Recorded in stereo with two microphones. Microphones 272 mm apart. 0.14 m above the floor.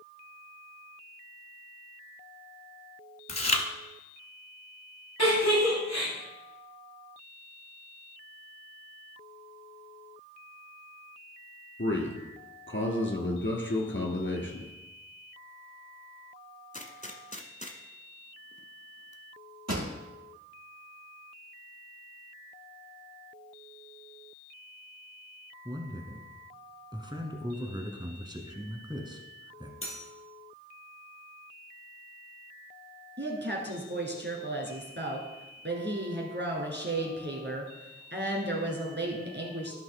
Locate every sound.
3.3 s chewing: 70° left (ahead or behind), 0.8 m
5.2 s a giggle: 75° left (ahead or behind), 4.5 m
11.8 s a man speaking: 45° left (ahead or behind), 1.9 m
16.7 s a gunshot: 25° left (ahead or behind), 0.8 m
19.7 s a pop: 70° right (ahead or behind), 2 m
25.6 s a man speaking: 15° right (ahead or behind), 1.1 m
29.8 s cutlery clinking: 50° left (ahead or behind), 2.5 m
33.2 s a woman speaking: 40° right (ahead or behind), 1.9 m